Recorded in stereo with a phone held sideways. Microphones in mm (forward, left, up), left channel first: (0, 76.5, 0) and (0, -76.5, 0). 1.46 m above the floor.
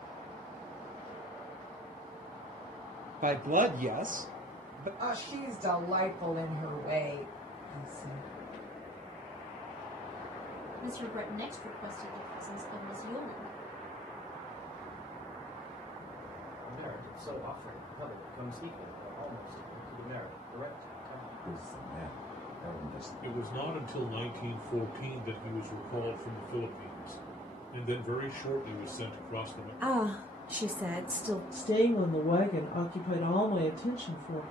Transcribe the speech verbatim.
By blood, yes. But oh, she's delightful in her way. I see. Mister Brett next requested the presence of Miss Yulin. Merit so often, but it becomes equal, or almost equal to the merit of the rectangle. It was not until nineteen fourteen that he was recalled from the Philippines, and then very shortly was sent across the... Ah, she said, still... Staying on the wagon occupied all my attention for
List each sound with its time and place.
3.2 s a woman speaking: 60° right (ahead or behind), 0.6 m
5.0 s a woman speaking: 35° right (ahead or behind), 3 m
10.8 s a woman speaking: 20° right (ahead or behind), 1.6 m
16.7 s a man speaking: 30° right (ahead or behind), 2.5 m
21.4 s a man speaking: centre (ahead or behind), 1.2 m
23.2 s a man speaking: 70° left (ahead or behind), 1.4 m
29.8 s a woman speaking: 10° right (ahead or behind), 0.9 m
31.5 s a woman speaking: 60° left (ahead or behind), 0.6 m